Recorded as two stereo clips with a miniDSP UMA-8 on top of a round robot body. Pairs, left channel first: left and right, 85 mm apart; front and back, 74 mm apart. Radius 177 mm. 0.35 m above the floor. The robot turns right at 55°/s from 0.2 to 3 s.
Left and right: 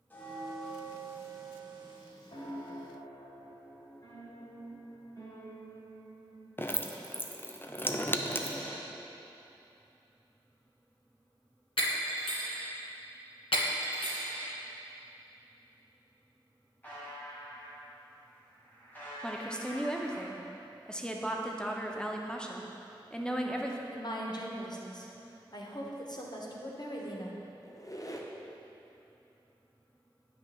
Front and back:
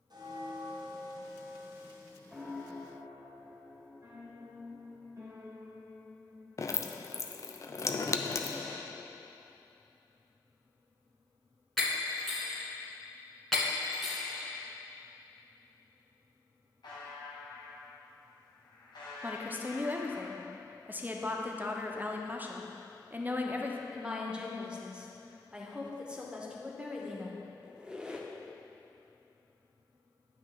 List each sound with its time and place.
0.1 s a bell: 160° left, 1.2 m; by 2.0 s 100° right, 1.2 m
2.3 s a piano: 90° left, 2.5 m; by 6.5 s 130° left, 2.5 m
6.6 s dripping: 30° left, 0.7 m
11.8 s breaking glass: 85° left, 2.5 m
16.8 s a buzzer: 20° left, 1.8 m
19.2 s a woman speaking: 155° left, 0.9 m
23.9 s a woman speaking: 105° left, 1.3 m
27.6 s a squeak: 105° left, 0.9 m